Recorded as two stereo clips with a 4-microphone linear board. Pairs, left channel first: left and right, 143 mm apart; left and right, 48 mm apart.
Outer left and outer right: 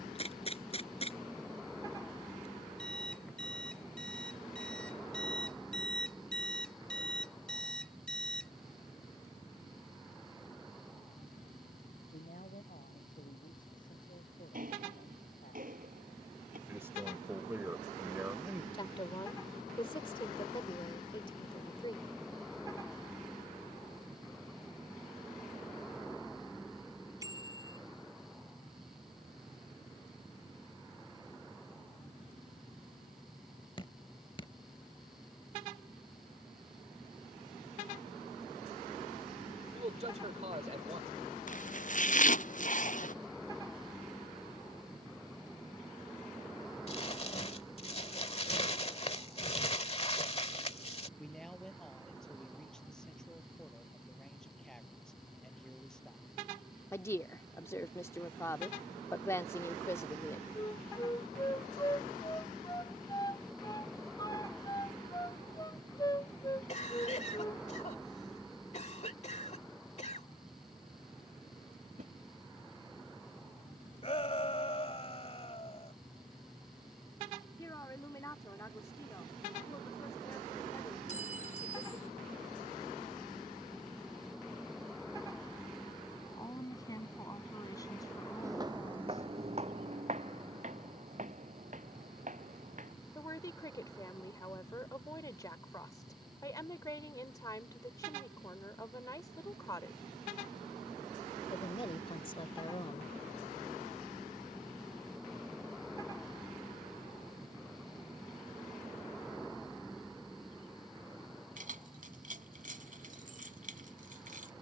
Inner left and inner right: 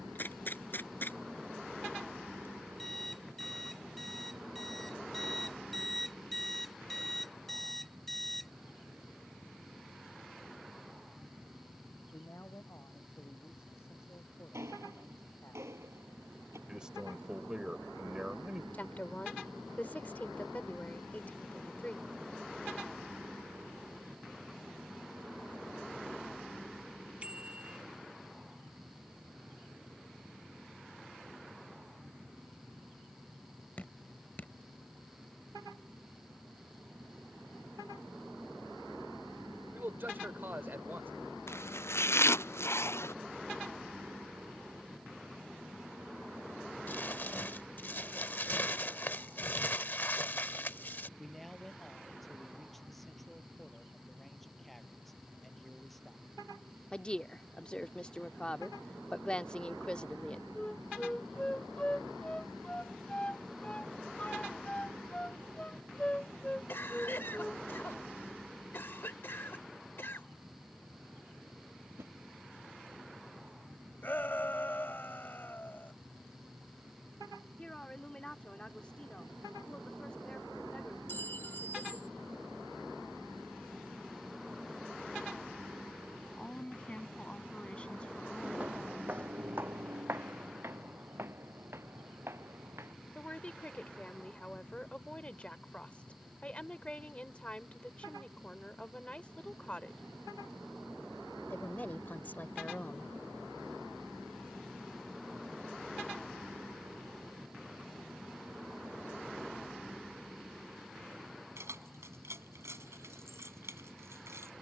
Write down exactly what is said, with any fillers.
Just going full clear in the air. Chapter one, the sixteenth of February, eighteen thirty-three. We will judge her cause at once. We now went on until we reached the central quarter of the range of caverns, and here we stopped. My dear, observed Mister Micawber, but glancing inquisitively at... Here are Illuminato and Agostino, two of the first barefooted beggars here. If this is... All the mechanical operations for all. The worthy Cricket family, however, avoided Jack Frost by emigrating in time to the chimney corner of a nice little cottage. There were many points like their own.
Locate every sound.
0.1 s a gunshot: 45° left (ahead or behind)
2.8 s an alarm clock: 5° left (ahead or behind)
12.1 s a man speaking: 70° left (ahead or behind)
14.5 s ticking: 75° right (ahead or behind)
16.7 s a man speaking: 15° right (ahead or behind)
18.7 s a woman speaking: 35° left (ahead or behind)
27.2 s a bicycle bell: 25° right (ahead or behind)
33.8 s dripping: 35° left (ahead or behind)
39.7 s a man speaking: 50° right (ahead or behind)
41.5 s chopping: 65° left (ahead or behind)
46.9 s crumpling: 45° left (ahead or behind)
51.2 s a man speaking: 5° left (ahead or behind)
56.9 s a woman speaking: 20° left (ahead or behind)
60.5 s a flute: 25° left (ahead or behind)
66.7 s a cough: 50° left (ahead or behind)
72.0 s a whoosh: 60° right (ahead or behind)
74.0 s a shout: 45° left (ahead or behind)
77.6 s a woman speaking: 20° left (ahead or behind)
81.1 s a clink: 50° left (ahead or behind)
86.4 s a woman speaking: 25° left (ahead or behind)
88.4 s footsteps: 25° right (ahead or behind); by 92.9 s 65° right (ahead or behind)
93.2 s a woman speaking: 25° left (ahead or behind)
101.5 s a woman speaking: 40° left (ahead or behind)
111.6 s keys jangling: 75° right (ahead or behind)